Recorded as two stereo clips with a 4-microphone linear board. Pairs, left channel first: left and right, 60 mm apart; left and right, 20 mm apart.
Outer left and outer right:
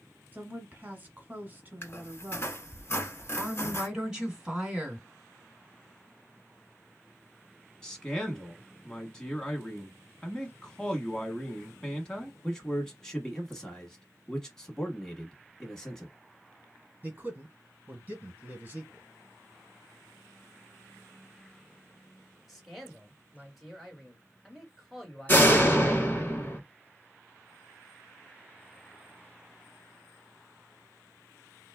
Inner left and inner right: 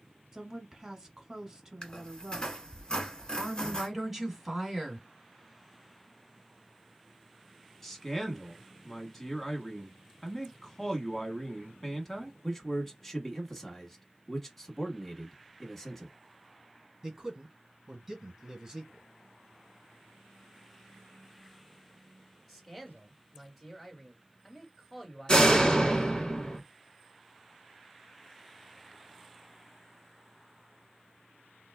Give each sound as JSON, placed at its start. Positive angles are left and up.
{"t": 0.3, "sound": "a woman speaking", "side_deg": -30, "distance_m": 1.2}
{"t": 1.8, "sound": "a squeak", "side_deg": 40, "distance_m": 1.1}
{"t": 3.4, "sound": "a woman speaking", "side_deg": -10, "distance_m": 2.0}
{"t": 7.8, "sound": "a man speaking", "side_deg": 10, "distance_m": 1.2}
{"t": 12.4, "sound": "a man speaking", "side_deg": 10, "distance_m": 1.1}
{"t": 17.0, "sound": "a man speaking", "side_deg": -30, "distance_m": 1.9}
{"t": 22.5, "sound": "a man speaking", "side_deg": 0, "distance_m": 1.7}
{"t": 25.3, "sound": "a door slam", "side_deg": 30, "distance_m": 1.3}